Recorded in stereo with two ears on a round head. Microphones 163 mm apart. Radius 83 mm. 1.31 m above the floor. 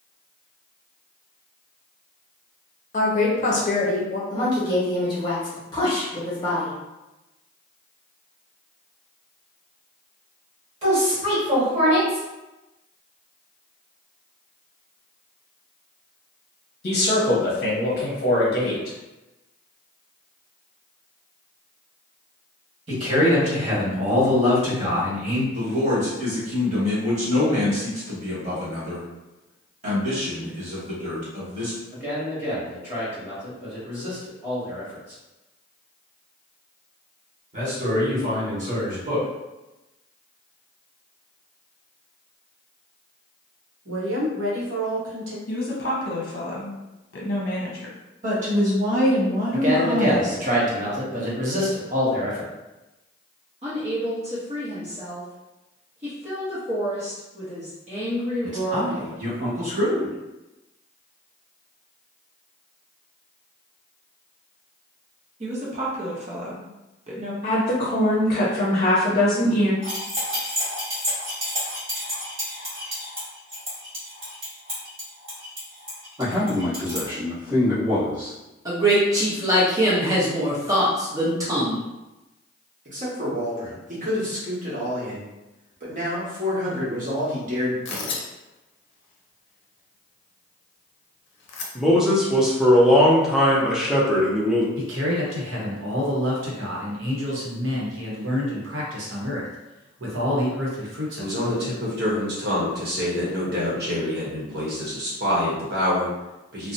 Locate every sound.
2.9 s a woman speaking: 40° left (ahead or behind), 0.6 m
4.3 s a woman speaking: 25° left (ahead or behind), 1.1 m
10.8 s a woman speaking: 35° right (ahead or behind), 1.4 m
16.8 s a man speaking: 40° left (ahead or behind), 0.7 m
22.9 s a man speaking: 35° right (ahead or behind), 1.4 m
25.5 s a man speaking: 45° right (ahead or behind), 1.3 m
31.9 s a man speaking: 25° right (ahead or behind), 1.4 m
37.5 s a man speaking: 40° right (ahead or behind), 1.5 m
43.9 s a woman speaking: 70° right (ahead or behind), 0.7 m
45.5 s a woman speaking: 55° left (ahead or behind), 0.8 m
48.2 s a woman speaking: 45° right (ahead or behind), 1.4 m
49.5 s a man speaking: 40° right (ahead or behind), 0.8 m
53.6 s a woman speaking: 35° right (ahead or behind), 0.8 m
58.4 s a man speaking: 45° right (ahead or behind), 1.4 m
65.4 s a woman speaking: 35° right (ahead or behind), 0.7 m
67.4 s a woman speaking: 35° left (ahead or behind), 0.6 m
69.8 s cutlery clinking: 30° right (ahead or behind), 1.5 m
76.2 s a man speaking: 25° right (ahead or behind), 1.0 m
78.7 s a man speaking: 20° right (ahead or behind), 0.7 m
82.8 s a man speaking: 45° right (ahead or behind), 1.1 m
87.8 s tearing paper: 65° left (ahead or behind), 0.5 m
91.8 s a man speaking: centre (ahead or behind), 0.5 m
94.8 s a man speaking: 80° right, 0.9 m
101.2 s a man speaking: 55° right (ahead or behind), 0.9 m